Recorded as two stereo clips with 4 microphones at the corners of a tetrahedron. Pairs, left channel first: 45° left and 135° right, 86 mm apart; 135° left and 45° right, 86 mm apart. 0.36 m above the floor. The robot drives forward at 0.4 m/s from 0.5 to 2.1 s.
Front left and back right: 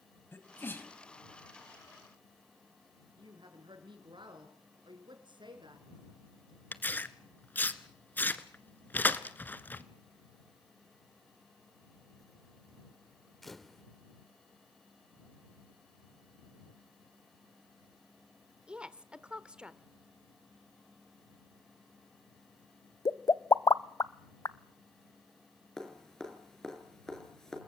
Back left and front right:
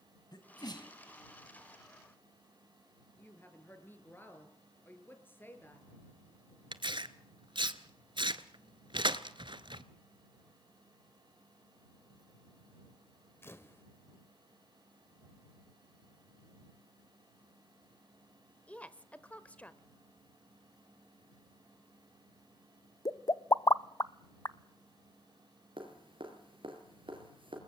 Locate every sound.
0.3 s a sneeze: 105° left, 2 m; by 0.9 s 110° left, 2.5 m
3.2 s a woman speaking: 160° right, 4.5 m
6.7 s tearing paper: 25° right, 1.0 m
13.4 s a camera shutter: 130° left, 1.3 m
18.7 s a woman speaking: 170° left, 1.1 m
23.1 s a pop: 90° left, 0.6 m
25.8 s dripping: 40° right, 4 m